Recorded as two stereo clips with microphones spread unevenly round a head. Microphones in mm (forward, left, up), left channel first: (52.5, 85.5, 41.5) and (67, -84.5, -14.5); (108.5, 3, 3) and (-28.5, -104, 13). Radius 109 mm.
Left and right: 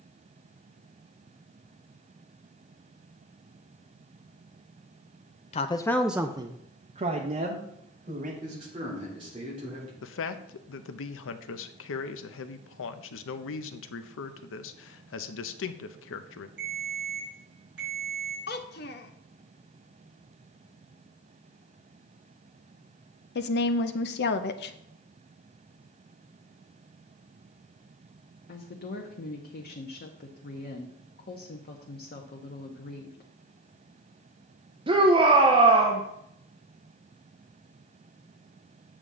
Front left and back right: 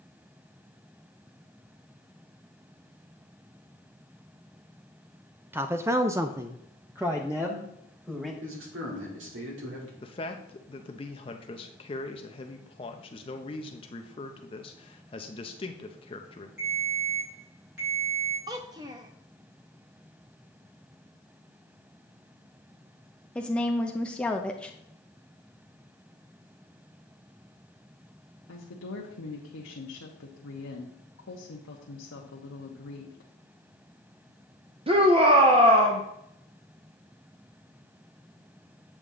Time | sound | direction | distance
5.5 | a man speaking | 145° left | 0.5 m
8.4 | a man speaking | 150° right | 3 m
10.0 | a man speaking | 100° left | 0.7 m
16.6 | a ringtone | 120° right | 5 m
18.5 | a child speaking | 145° left | 0.6 m
23.4 | a woman speaking | 115° left | 0.6 m
28.5 | a woman speaking | 55° left | 1.1 m
34.9 | a shout | 95° right | 0.9 m